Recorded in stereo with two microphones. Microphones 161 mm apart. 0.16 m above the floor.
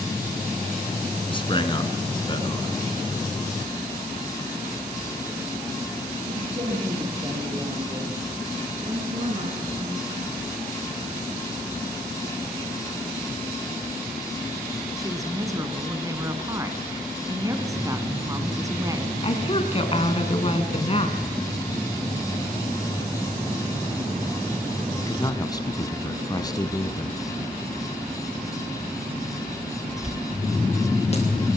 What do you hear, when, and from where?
1.3 s a man speaking: 30° left (ahead or behind), 2.0 m
6.3 s a woman speaking: 30° right (ahead or behind), 6 m
8.8 s a woman speaking: 35° right (ahead or behind), 2.5 m
15.0 s a woman speaking: 20° right (ahead or behind), 1.8 m
19.2 s a woman speaking: 35° left (ahead or behind), 2.0 m
25.0 s a man speaking: 25° left (ahead or behind), 1.3 m
30.0 s a dropped coin: 40° left (ahead or behind), 5 m